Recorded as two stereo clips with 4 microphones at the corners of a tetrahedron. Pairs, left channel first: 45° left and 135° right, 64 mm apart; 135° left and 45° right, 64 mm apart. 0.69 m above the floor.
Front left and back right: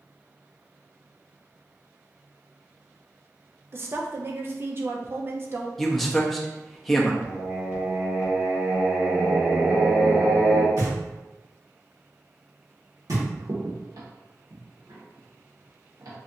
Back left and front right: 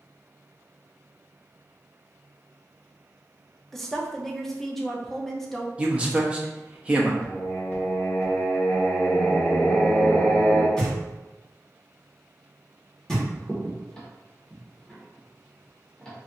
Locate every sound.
3.7 s a woman speaking: 145° right, 0.6 m
5.8 s a man speaking: 40° right, 0.7 m
7.2 s singing: 175° right, 1.6 m
10.8 s knocking: 145° right, 1.6 m
13.3 s a crack: 145° right, 1.0 m